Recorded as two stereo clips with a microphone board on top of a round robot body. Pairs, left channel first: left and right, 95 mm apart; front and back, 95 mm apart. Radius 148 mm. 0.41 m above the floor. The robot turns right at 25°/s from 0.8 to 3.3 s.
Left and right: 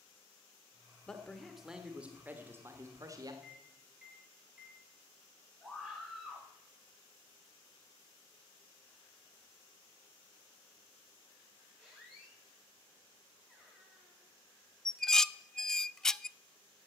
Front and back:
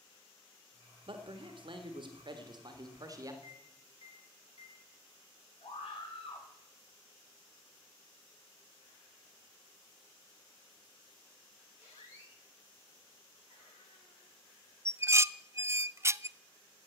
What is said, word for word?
But perhaps Lanyard was prejudiced by his partiality.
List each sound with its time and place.
1.1 s a man speaking: 170° left, 1.5 m; by 3.3 s 135° right, 1.5 m
3.4 s a microwave: 10° right, 4 m
5.6 s a scream: 5° left, 6 m
11.8 s a squeak: 10° left, 7 m
14.8 s dishes clattering: 170° left, 0.5 m